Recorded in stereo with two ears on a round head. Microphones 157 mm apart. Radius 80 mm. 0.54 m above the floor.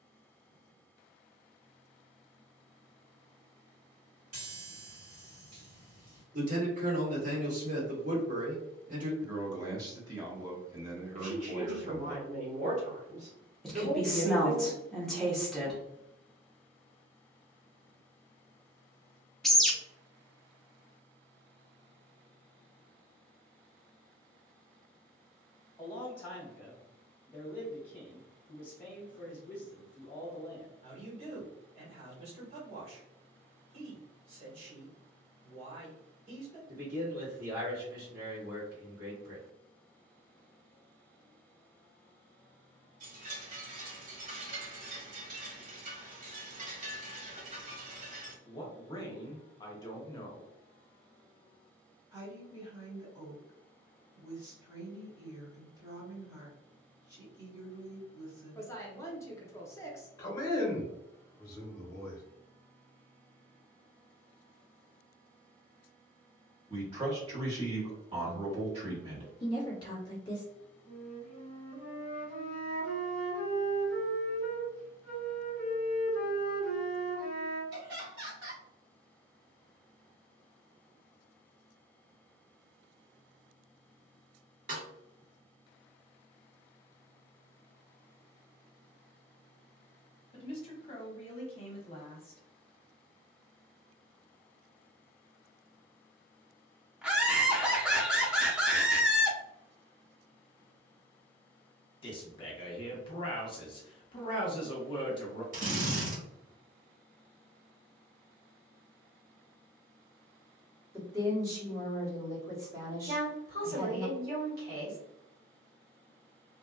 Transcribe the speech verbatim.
Lieutenant Colonel Nathaniel Smith of Woodbury entered. The girl glanced at the envelope and then at her She employer. changes her mind many more times. It could be, be smelt and tasted. A long time ago, there lived a king who was famed for his wisdom through all the land. How do you do? And how's Mister Pugwash? He, said she. Why, he's been... To begin with the Irish missionary work in Great Britain. What rain? I don't know. Hiding behind the oak, with straining ear and throbbing heart, she eagerly listened. Procyon one to Control six. Come in, resumed the voice. We trust to receive honorable treatment. He never talked like this. But Mister Crow really came at last. This beggar here browses. Browses a word to... But then she murmured in liquid Spanish. Now, possibly in your case,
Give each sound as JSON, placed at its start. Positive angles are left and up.
{"t": 4.3, "sound": "a chime", "side_deg": -50, "distance_m": 1.9}
{"t": 6.3, "sound": "a man speaking", "side_deg": -50, "distance_m": 1.6}
{"t": 9.2, "sound": "a man speaking", "side_deg": -20, "distance_m": 0.8}
{"t": 11.2, "sound": "a woman speaking", "side_deg": -45, "distance_m": 1.3}
{"t": 13.6, "sound": "a woman speaking", "side_deg": 0, "distance_m": 0.8}
{"t": 19.4, "sound": "a bird", "side_deg": 0, "distance_m": 0.5}
{"t": 25.8, "sound": "a man speaking", "side_deg": 15, "distance_m": 1.3}
{"t": 30.8, "sound": "a man speaking", "side_deg": -40, "distance_m": 1.7}
{"t": 36.7, "sound": "a man speaking", "side_deg": -50, "distance_m": 1.6}
{"t": 43.0, "sound": "a chime", "side_deg": -50, "distance_m": 1.2}
{"t": 48.4, "sound": "a man speaking", "side_deg": 25, "distance_m": 0.7}
{"t": 52.1, "sound": "a woman speaking", "side_deg": -20, "distance_m": 1.3}
{"t": 58.5, "sound": "a woman speaking", "side_deg": 15, "distance_m": 0.6}
{"t": 60.2, "sound": "a man speaking", "side_deg": 20, "distance_m": 1.0}
{"t": 66.7, "sound": "a man speaking", "side_deg": -35, "distance_m": 1.6}
{"t": 69.4, "sound": "a woman speaking", "side_deg": 25, "distance_m": 1.3}
{"t": 70.9, "sound": "a flute", "side_deg": -45, "distance_m": 1.5}
{"t": 77.7, "sound": "laughter", "side_deg": -65, "distance_m": 1.4}
{"t": 84.7, "sound": "a snare drum", "side_deg": -50, "distance_m": 1.9}
{"t": 90.3, "sound": "a woman speaking", "side_deg": 35, "distance_m": 0.8}
{"t": 97.0, "sound": "laughter", "side_deg": -5, "distance_m": 0.7}
{"t": 102.0, "sound": "a man speaking", "side_deg": 30, "distance_m": 0.9}
{"t": 105.5, "sound": "a drill", "side_deg": -45, "distance_m": 1.2}
{"t": 110.9, "sound": "a woman speaking", "side_deg": -20, "distance_m": 1.4}
{"t": 113.1, "sound": "a woman speaking", "side_deg": -50, "distance_m": 1.6}